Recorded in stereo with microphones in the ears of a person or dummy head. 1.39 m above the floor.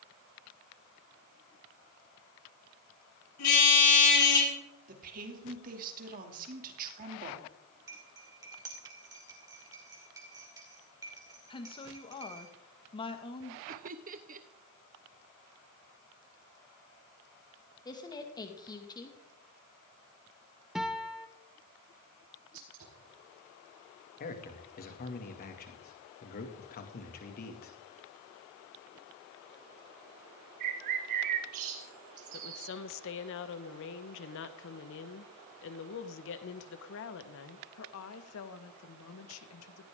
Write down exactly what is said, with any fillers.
The pavement they stood on seemed to tremble. And so you are, my own... Isn't it a cutie? Character is a harmony of actions, a group of complementary deeds. But with some staying out on the range and not coming in, and the wolves getting into the corral at night, her eye fell on it the moment she entered the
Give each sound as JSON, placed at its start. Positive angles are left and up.
{"t": 3.4, "sound": "a car horn", "side_deg": 80, "distance_m": 7.0}
{"t": 4.9, "sound": "a woman speaking", "side_deg": -45, "distance_m": 3.0}
{"t": 7.9, "sound": "cutlery clinking", "side_deg": -15, "distance_m": 2.5}
{"t": 11.5, "sound": "a woman speaking", "side_deg": 30, "distance_m": 1.9}
{"t": 13.7, "sound": "laughter", "side_deg": -40, "distance_m": 0.9}
{"t": 17.9, "sound": "a woman speaking", "side_deg": 20, "distance_m": 2.0}
{"t": 20.8, "sound": "a guitar", "side_deg": 0, "distance_m": 1.4}
{"t": 22.5, "sound": "a gunshot", "side_deg": -70, "distance_m": 6.0}
{"t": 24.2, "sound": "a man speaking", "side_deg": 45, "distance_m": 2.5}
{"t": 30.6, "sound": "a bird", "side_deg": -45, "distance_m": 2.0}
{"t": 32.3, "sound": "a woman speaking", "side_deg": 65, "distance_m": 1.3}
{"t": 37.8, "sound": "a woman speaking", "side_deg": 75, "distance_m": 1.7}